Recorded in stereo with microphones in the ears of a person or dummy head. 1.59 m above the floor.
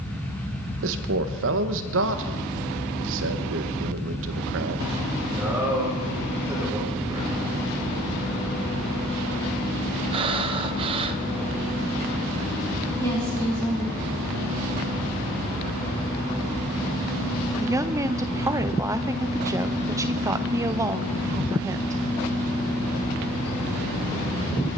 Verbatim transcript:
"This poor fellow is dotty," he said good-humouredly to the crabs. "No," said the monkey crab. "Yes, he is only." The young man departed, laughing at the joke which he thought he alone could comprehend.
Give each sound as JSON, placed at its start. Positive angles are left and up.
{"t": 0.8, "sound": "a man speaking", "side_deg": -70, "distance_m": 1.3}
{"t": 5.3, "sound": "a man speaking", "side_deg": -10, "distance_m": 9.0}
{"t": 10.1, "sound": "breathing", "side_deg": -30, "distance_m": 1.0}
{"t": 13.0, "sound": "a woman speaking", "side_deg": 15, "distance_m": 3.0}
{"t": 17.6, "sound": "a woman speaking", "side_deg": -15, "distance_m": 0.7}